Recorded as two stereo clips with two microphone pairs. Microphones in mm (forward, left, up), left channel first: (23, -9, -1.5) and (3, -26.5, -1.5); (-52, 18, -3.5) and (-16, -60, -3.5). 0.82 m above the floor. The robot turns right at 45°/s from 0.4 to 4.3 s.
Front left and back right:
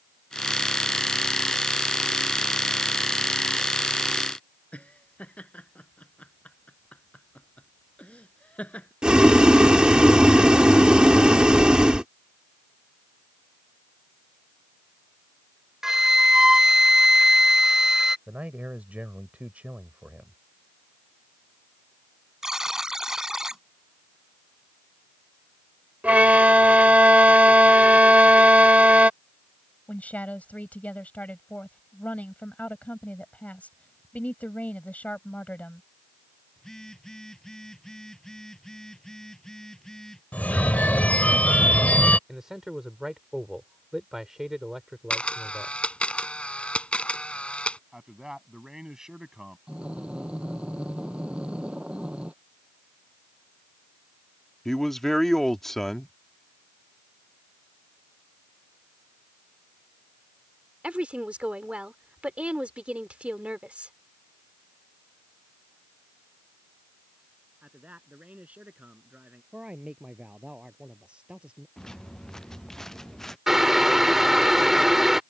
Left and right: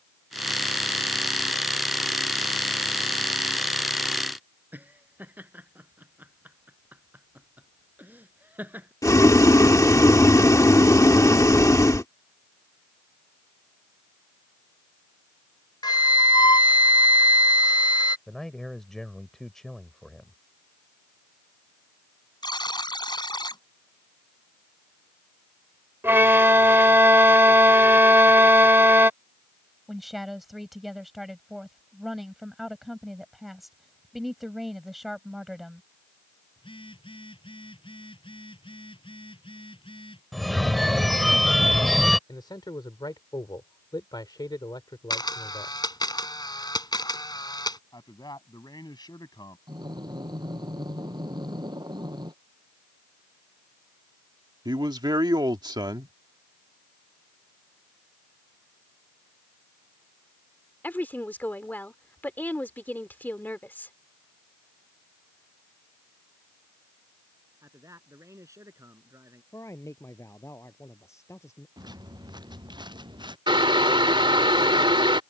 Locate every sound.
4.7 s laughter: 5° left
9.0 s boiling: 165° left
15.8 s a flute: 150° left
18.3 s a man speaking: 160° right
22.4 s a buzzer: 145° left
26.0 s a violin: 130° right
29.9 s a woman speaking: 25° left
36.6 s a phone buzzing: 105° left
40.3 s a phone ringing: 25° left
42.3 s a man speaking: 145° left
45.1 s a camera shutter: 75° left
47.9 s a man speaking: 150° left
49.7 s breathing: 100° right
54.6 s a man speaking: 40° right
60.8 s a woman speaking: 175° right
67.6 s a man speaking: 120° right
69.5 s a man speaking: 170° left
71.8 s footsteps: 30° right; by 73.4 s 40° right
73.5 s boiling: 70° right